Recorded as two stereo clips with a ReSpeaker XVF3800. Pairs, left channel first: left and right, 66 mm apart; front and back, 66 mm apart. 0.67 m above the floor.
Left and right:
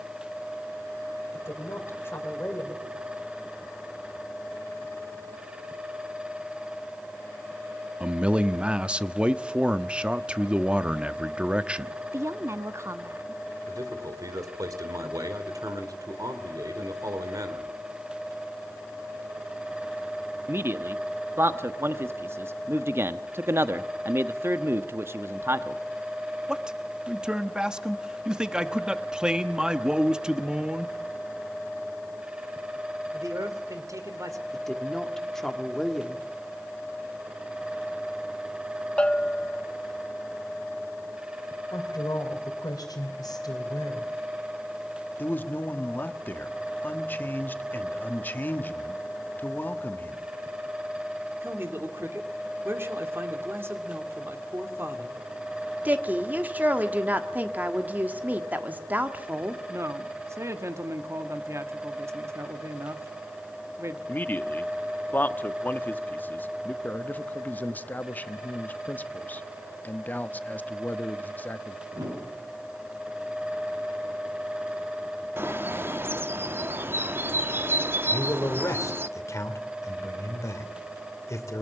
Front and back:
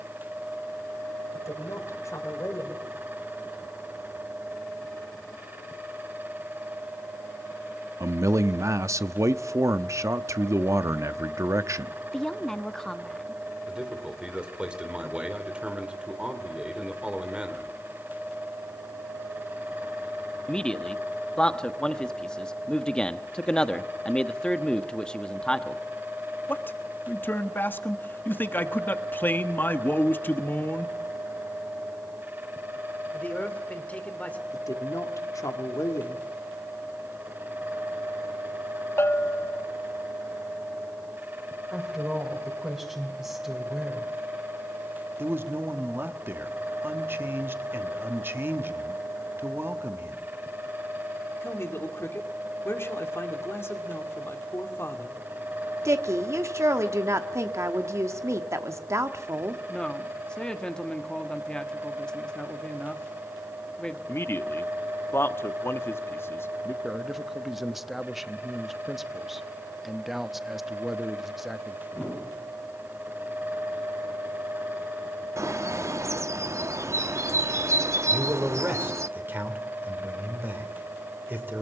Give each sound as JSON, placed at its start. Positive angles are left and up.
{"t": 1.3, "sound": "a woman speaking", "azimuth_deg": 40, "distance_m": 3.0}
{"t": 8.0, "sound": "a man speaking", "azimuth_deg": -155, "distance_m": 0.7}
{"t": 12.1, "sound": "a woman speaking", "azimuth_deg": -75, "distance_m": 0.8}
{"t": 13.7, "sound": "a man speaking", "azimuth_deg": -105, "distance_m": 2.5}
{"t": 20.5, "sound": "a man speaking", "azimuth_deg": -70, "distance_m": 0.9}
{"t": 26.5, "sound": "a man speaking", "azimuth_deg": -25, "distance_m": 1.1}
{"t": 33.1, "sound": "a man speaking", "azimuth_deg": -65, "distance_m": 2.5}
{"t": 34.5, "sound": "a woman speaking", "azimuth_deg": 5, "distance_m": 1.6}
{"t": 39.0, "sound": "a bell", "azimuth_deg": 25, "distance_m": 0.6}
{"t": 41.7, "sound": "a woman speaking", "azimuth_deg": 105, "distance_m": 2.5}
{"t": 45.2, "sound": "a man speaking", "azimuth_deg": 140, "distance_m": 1.3}
{"t": 51.4, "sound": "a man speaking", "azimuth_deg": -40, "distance_m": 2.0}
{"t": 55.9, "sound": "a woman speaking", "azimuth_deg": -145, "distance_m": 1.3}
{"t": 59.7, "sound": "a woman speaking", "azimuth_deg": -70, "distance_m": 1.3}
{"t": 64.1, "sound": "a man speaking", "azimuth_deg": 35, "distance_m": 1.0}
{"t": 66.8, "sound": "a man speaking", "azimuth_deg": 95, "distance_m": 0.7}
{"t": 71.9, "sound": "a whoosh", "azimuth_deg": -80, "distance_m": 7.0}
{"t": 75.4, "sound": "a bird", "azimuth_deg": -140, "distance_m": 0.6}
{"t": 78.1, "sound": "a man speaking", "azimuth_deg": 125, "distance_m": 2.5}